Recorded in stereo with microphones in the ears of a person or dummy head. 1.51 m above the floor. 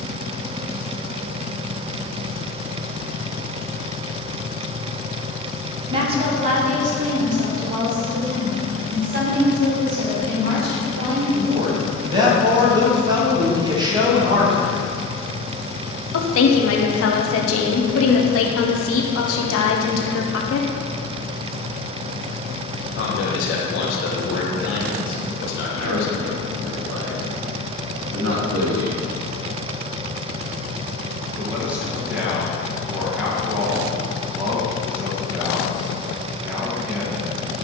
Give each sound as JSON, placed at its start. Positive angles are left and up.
{"t": 5.9, "sound": "a woman speaking", "side_deg": -35, "distance_m": 1.2}
{"t": 11.4, "sound": "a man speaking", "side_deg": -25, "distance_m": 2.0}
{"t": 16.1, "sound": "a woman speaking", "side_deg": 80, "distance_m": 1.2}
{"t": 22.9, "sound": "a man speaking", "side_deg": 70, "distance_m": 2.0}
{"t": 25.8, "sound": "a man speaking", "side_deg": -70, "distance_m": 2.0}
{"t": 31.4, "sound": "a man speaking", "side_deg": -5, "distance_m": 2.0}